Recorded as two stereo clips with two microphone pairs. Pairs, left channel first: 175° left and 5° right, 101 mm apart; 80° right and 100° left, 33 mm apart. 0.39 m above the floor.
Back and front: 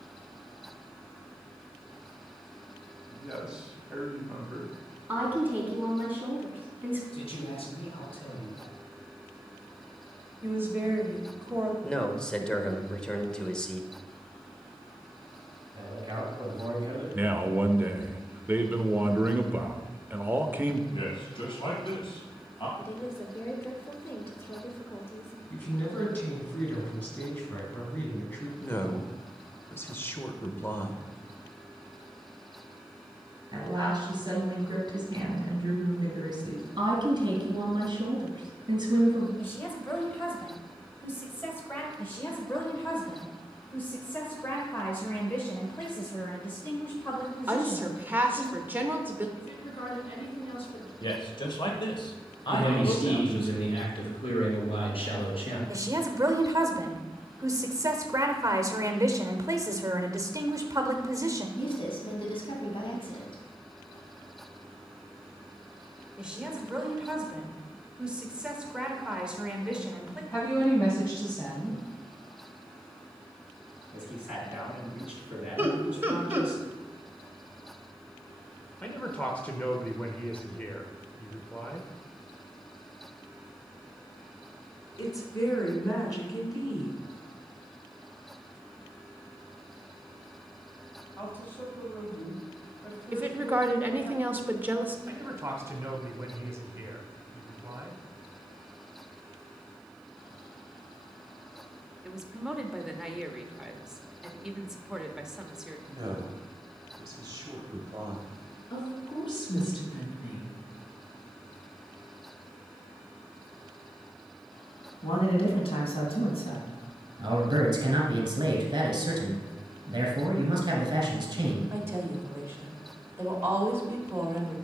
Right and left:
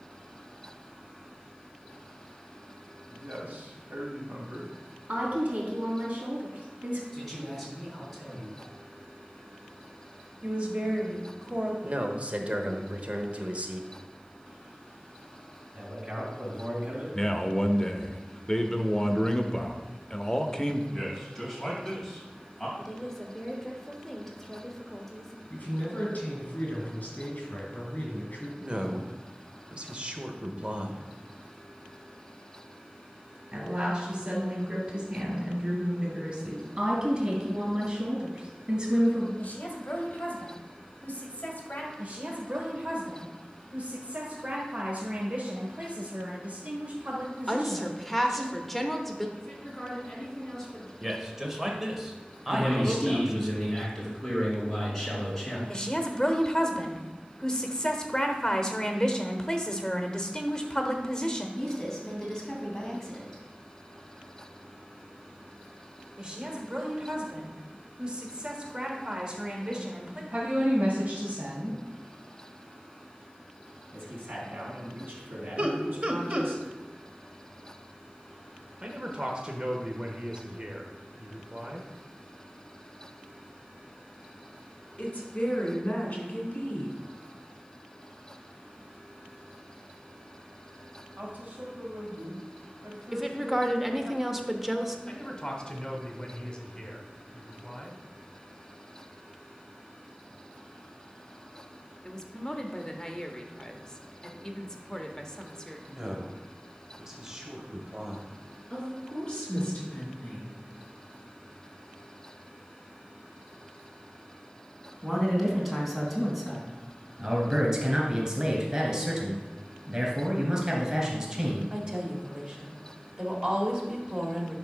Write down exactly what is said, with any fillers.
Yes, I remember. I can take you on my shoulders. Did you ask me? I'll tell you. It was very horrible. No, said Durham, returning to his seat. Now, one day, they'd been wandering about, and all came, yes, just like this. Up. It is a very dreadful thing to throw difficulties. You can never attain freedom from stage fright by reading the truth. No, was his short reply. At last, she suddenly gripped his hand and drew him vigorously. I can take you on my shoulders and swim from. She has a brilliant husband whose success gratifies. She has a brilliant husband whose success gratifies her ambition and places her in a distinguished public position. Unsurpassed for general debility. Regarded anything else but. Yes, just like this. I am Steve, who's in the act of clearing a wide, shallow channel. She has a brilliant husband whose success gratifies her ambition and places her in a distinguished public position. Useless in the discovery by accident. She has a brilliant husband whose success gratifies her ambition and. Have you any message to send? As he sat down and reached for that, he was conscious. I never talks to nobody when he isn't here, he replied. It's very magic indeed. If it regarded anything else but jealousy. I never talks to nobody when he isn't here, he replied. It was promoted by the Nairi tribes, and even supported by some Assyrian. No, it's a short reply. Of course, Mister Bentley. One at a different time saw two inside. Our birds cannot be enslaved, that is certain. Therefore, you must have the fashions changed. I tell you, Horatio, they will always be poor under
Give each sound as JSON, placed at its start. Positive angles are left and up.
{"t": 3.1, "sound": "a man speaking", "azimuth_deg": 80, "distance_m": 2.0}
{"t": 5.1, "sound": "a woman speaking", "azimuth_deg": 65, "distance_m": 3.0}
{"t": 7.1, "sound": "a man speaking", "azimuth_deg": -170, "distance_m": 3.5}
{"t": 10.4, "sound": "a woman speaking", "azimuth_deg": 60, "distance_m": 1.7}
{"t": 11.8, "sound": "a man speaking", "azimuth_deg": 100, "distance_m": 1.0}
{"t": 15.7, "sound": "a man speaking", "azimuth_deg": 45, "distance_m": 3.0}
{"t": 17.1, "sound": "a man speaking", "azimuth_deg": -40, "distance_m": 0.8}
{"t": 20.9, "sound": "a man speaking", "azimuth_deg": -175, "distance_m": 2.5}
{"t": 22.8, "sound": "a woman speaking", "azimuth_deg": -155, "distance_m": 1.2}
{"t": 25.5, "sound": "a man speaking", "azimuth_deg": -120, "distance_m": 3.5}
{"t": 28.6, "sound": "a woman speaking", "azimuth_deg": 125, "distance_m": 0.9}
{"t": 33.5, "sound": "a woman speaking", "azimuth_deg": 35, "distance_m": 3.5}
{"t": 36.8, "sound": "a woman speaking", "azimuth_deg": 35, "distance_m": 3.0}
{"t": 39.4, "sound": "a woman speaking", "azimuth_deg": -120, "distance_m": 2.0}
{"t": 42.0, "sound": "a woman speaking", "azimuth_deg": 115, "distance_m": 1.2}
{"t": 47.5, "sound": "a woman speaking", "azimuth_deg": -5, "distance_m": 1.0}
{"t": 49.4, "sound": "a woman speaking", "azimuth_deg": -165, "distance_m": 4.0}
{"t": 51.0, "sound": "a man speaking", "azimuth_deg": 170, "distance_m": 1.4}
{"t": 52.5, "sound": "a man speaking", "azimuth_deg": -165, "distance_m": 3.5}
{"t": 55.7, "sound": "a woman speaking", "azimuth_deg": -30, "distance_m": 1.0}
{"t": 61.6, "sound": "a woman speaking", "azimuth_deg": -160, "distance_m": 2.5}
{"t": 66.2, "sound": "a woman speaking", "azimuth_deg": 70, "distance_m": 1.5}
{"t": 70.3, "sound": "a woman speaking", "azimuth_deg": 115, "distance_m": 2.0}
{"t": 73.9, "sound": "a man speaking", "azimuth_deg": 75, "distance_m": 3.5}
{"t": 75.6, "sound": "laughter", "azimuth_deg": 55, "distance_m": 1.3}
{"t": 78.8, "sound": "a man speaking", "azimuth_deg": 115, "distance_m": 0.9}
{"t": 85.0, "sound": "a woman speaking", "azimuth_deg": -130, "distance_m": 3.0}
{"t": 91.2, "sound": "a woman speaking", "azimuth_deg": 110, "distance_m": 2.5}
{"t": 93.1, "sound": "a woman speaking", "azimuth_deg": 30, "distance_m": 0.8}
{"t": 95.1, "sound": "a man speaking", "azimuth_deg": -45, "distance_m": 1.3}
{"t": 102.0, "sound": "a woman speaking", "azimuth_deg": -80, "distance_m": 0.8}
{"t": 105.9, "sound": "a woman speaking", "azimuth_deg": 30, "distance_m": 1.9}
{"t": 108.7, "sound": "a woman speaking", "azimuth_deg": -145, "distance_m": 4.5}
{"t": 115.0, "sound": "a man speaking", "azimuth_deg": -175, "distance_m": 2.5}
{"t": 117.2, "sound": "a man speaking", "azimuth_deg": 30, "distance_m": 2.5}
{"t": 121.7, "sound": "a woman speaking", "azimuth_deg": 50, "distance_m": 1.7}